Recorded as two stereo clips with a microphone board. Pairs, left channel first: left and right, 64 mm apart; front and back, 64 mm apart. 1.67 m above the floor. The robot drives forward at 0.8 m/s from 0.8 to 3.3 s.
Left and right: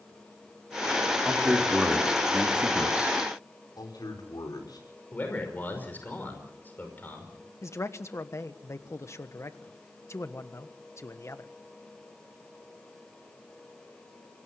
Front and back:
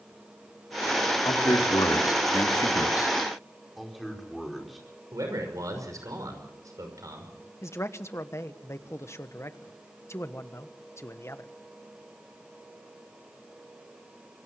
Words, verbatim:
Altered words. New sequence. Altered words. Whoever it was is gone, spoke Tom. His directions were obeyed, and they pulled ashore directly. Two in one boat, two in the other.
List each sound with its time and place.
1.2 s a man speaking: 15° right, 3 m; by 3.1 s 25° right, 1.8 m
3.8 s a man speaking: 90° left, 4.5 m
5.1 s a man speaking: 150° left, 5.5 m
7.6 s a man speaking: 45° left, 1.3 m